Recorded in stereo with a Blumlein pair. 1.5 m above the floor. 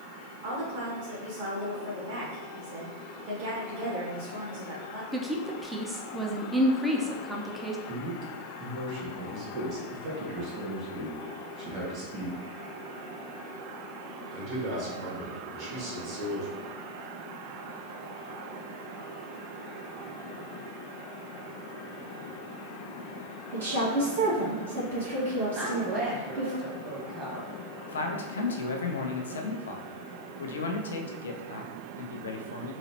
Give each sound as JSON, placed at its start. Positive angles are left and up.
{"t": 0.4, "sound": "a woman speaking", "azimuth_deg": -50, "distance_m": 1.7}
{"t": 5.1, "sound": "a woman speaking", "azimuth_deg": -5, "distance_m": 0.7}
{"t": 7.9, "sound": "a man speaking", "azimuth_deg": -35, "distance_m": 1.8}
{"t": 14.3, "sound": "a man speaking", "azimuth_deg": -45, "distance_m": 1.6}
{"t": 23.5, "sound": "a woman speaking", "azimuth_deg": -65, "distance_m": 1.9}
{"t": 25.6, "sound": "a woman speaking", "azimuth_deg": -30, "distance_m": 1.5}
{"t": 27.9, "sound": "a man speaking", "azimuth_deg": 65, "distance_m": 0.6}